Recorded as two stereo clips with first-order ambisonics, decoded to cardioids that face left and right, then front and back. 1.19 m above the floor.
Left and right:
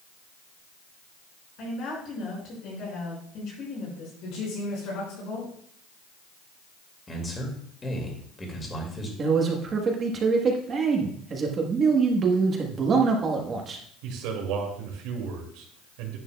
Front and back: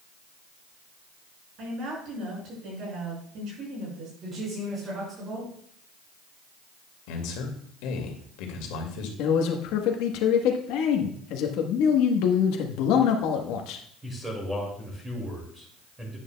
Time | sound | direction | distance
1.6 | a woman speaking | 135° left | 5.5 m
4.2 | a woman speaking | 115° left | 5 m
7.1 | a man speaking | 15° left | 2 m
9.2 | a man speaking | 25° right | 1.2 m
14.0 | a man speaking | 100° right | 2 m